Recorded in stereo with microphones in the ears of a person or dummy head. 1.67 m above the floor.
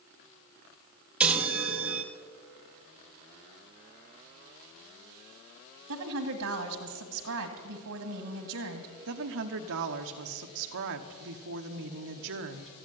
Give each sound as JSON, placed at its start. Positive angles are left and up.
{"t": 1.2, "sound": "a chime", "side_deg": -5, "distance_m": 0.6}
{"t": 5.9, "sound": "a woman speaking", "side_deg": -65, "distance_m": 1.7}
{"t": 9.1, "sound": "a woman speaking", "side_deg": -60, "distance_m": 0.9}